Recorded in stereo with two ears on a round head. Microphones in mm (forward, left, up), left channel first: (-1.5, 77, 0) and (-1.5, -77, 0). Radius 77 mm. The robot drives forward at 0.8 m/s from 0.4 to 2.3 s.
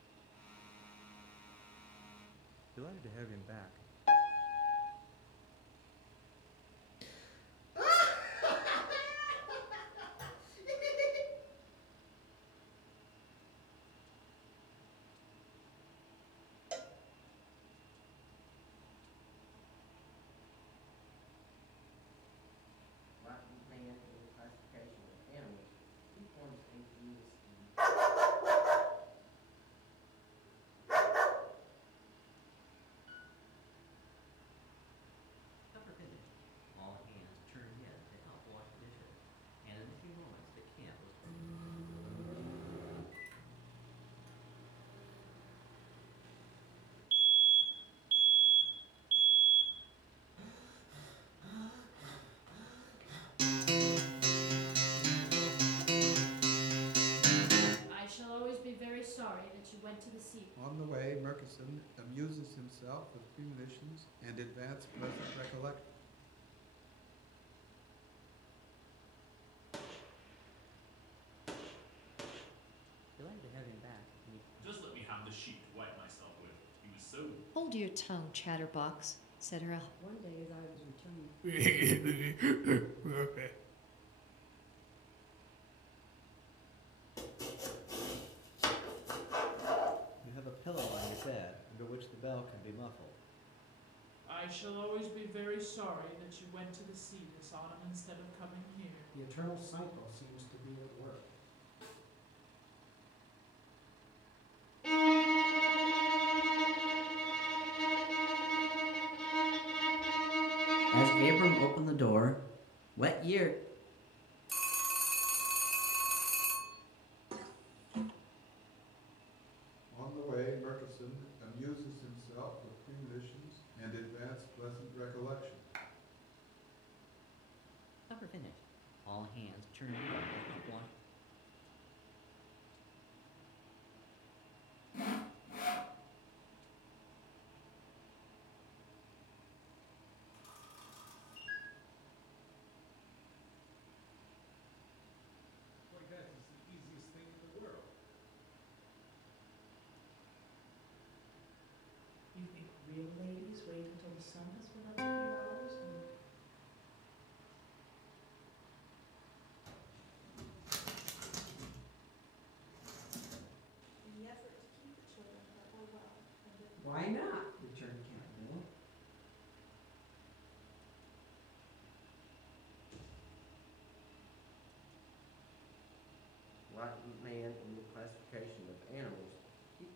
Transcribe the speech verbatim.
Delighted to have him back. On the way, Murchison amuses himself with premonitions and advanced present recollection. Delighted to have him back. Just let me have the sheet to wipe myself with. He was so... Hold your tongue, chatterbox, said Earl. One day as I was returning... pillow on your bed, under which the bell can be muffled. I shall always be very sorry that you went to the sea this autumn instead of coming here. The eternal cycle seems to be at work. As Abram opened the door, wet year... amuses himself with premonitions and advanced pleasant recollection. Supper finished. All hands turned in to help wash. Boy, that is the easiest thing in the world. You think real ladies wait until the sun has been up for hours? And... In the effort to keep the children all well. Why not? Returned Campanella. Rotten man in the classification of animals.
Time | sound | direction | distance
2.8 | a man speaking | 15° right (ahead or behind) | 0.5 m
4.1 | a piano | 40° left (ahead or behind) | 0.6 m
7.0 | laughter | 55° left (ahead or behind) | 1.9 m
10.2 | a clunk | 25° left (ahead or behind) | 2 m
16.7 | a cowbell | 5° right (ahead or behind) | 0.7 m
23.2 | a man speaking | 10° left (ahead or behind) | 2.5 m
27.8 | a dog barking | centre (ahead or behind) | 1.7 m
33.1 | a piano | 45° right (ahead or behind) | 2.5 m
35.7 | a man speaking | 55° left (ahead or behind) | 1.8 m
41.2 | a microwave | 25° right (ahead or behind) | 2.5 m
43.1 | a microwave | 35° right (ahead or behind) | 2.5 m
47.1 | a fire alarm | 45° right (ahead or behind) | 1.3 m
50.4 | breathing | 85° right | 2.5 m
53.4 | a guitar | 30° right (ahead or behind) | 0.8 m
57.9 | a woman speaking | 45° right (ahead or behind) | 2.5 m
60.6 | a man speaking | 55° right (ahead or behind) | 0.9 m
64.8 | a drawer | 20° left (ahead or behind) | 1.9 m
69.7 | a gunshot | centre (ahead or behind) | 1.2 m
73.2 | a man speaking | 25° right (ahead or behind) | 0.8 m
74.5 | a man speaking | 75° right (ahead or behind) | 2.5 m
77.5 | a woman speaking | 40° left (ahead or behind) | 0.6 m
80.0 | a woman speaking | 25° left (ahead or behind) | 0.8 m
81.4 | laughter | 45° right (ahead or behind) | 0.6 m
87.2 | chopping | 20° left (ahead or behind) | 1.4 m
90.2 | a man speaking | 35° left (ahead or behind) | 0.9 m
94.3 | a woman speaking | 35° right (ahead or behind) | 2.5 m
99.1 | a man speaking | 80° left | 1.7 m
101.8 | a snare drum | 30° left (ahead or behind) | 2.5 m
104.8 | a violin | 5° left (ahead or behind) | 1.4 m
110.9 | a man speaking | 60° left (ahead or behind) | 0.7 m
114.5 | a phone ringing | centre (ahead or behind) | 2 m
117.3 | a toilet flushing | 35° right (ahead or behind) | 0.8 m
119.9 | a man speaking | 45° left (ahead or behind) | 2 m
125.8 | a clap | 60° right (ahead or behind) | 1.7 m
128.1 | a man speaking | 40° left (ahead or behind) | 0.8 m
129.9 | a whoosh | 40° left (ahead or behind) | 0.6 m
134.9 | sawing | 50° left (ahead or behind) | 0.7 m
140.3 | a camera shutter | 55° left (ahead or behind) | 3 m
145.9 | a man speaking | 55° left (ahead or behind) | 1.1 m
152.3 | a woman speaking | 40° right (ahead or behind) | 2 m
155.0 | a guitar | 15° left (ahead or behind) | 0.8 m
159.7 | a cupboard door | 20° right (ahead or behind) | 1.3 m
164.0 | a woman speaking | 25° left (ahead or behind) | 2.5 m
166.8 | a woman speaking | 70° left (ahead or behind) | 1.7 m
172.9 | a pop | 55° left (ahead or behind) | 2 m
176.7 | a man speaking | 15° left (ahead or behind) | 1.6 m